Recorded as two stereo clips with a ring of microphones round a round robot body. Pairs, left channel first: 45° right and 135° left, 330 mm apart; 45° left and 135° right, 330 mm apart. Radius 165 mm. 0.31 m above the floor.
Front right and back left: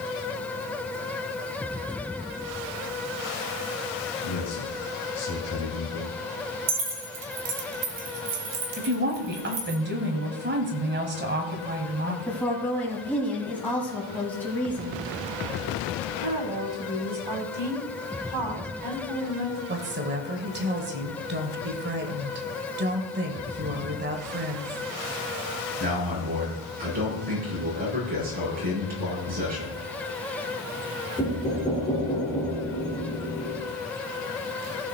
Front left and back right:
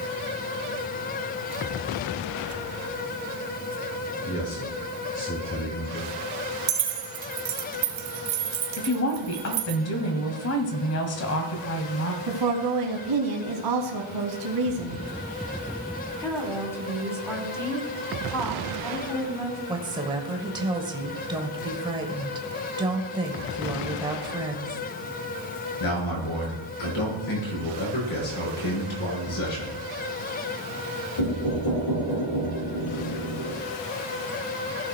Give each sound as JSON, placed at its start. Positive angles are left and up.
{"t": 4.2, "sound": "a man speaking", "azimuth_deg": -5, "distance_m": 3.0}
{"t": 6.7, "sound": "keys jangling", "azimuth_deg": 170, "distance_m": 1.6}
{"t": 8.8, "sound": "a woman speaking", "azimuth_deg": 80, "distance_m": 1.8}
{"t": 12.3, "sound": "a woman speaking", "azimuth_deg": -130, "distance_m": 2.5}
{"t": 16.2, "sound": "a woman speaking", "azimuth_deg": 125, "distance_m": 2.5}
{"t": 19.7, "sound": "a woman speaking", "azimuth_deg": 160, "distance_m": 1.5}
{"t": 25.8, "sound": "a man speaking", "azimuth_deg": 70, "distance_m": 5.5}
{"t": 31.2, "sound": "knocking", "azimuth_deg": 45, "distance_m": 4.0}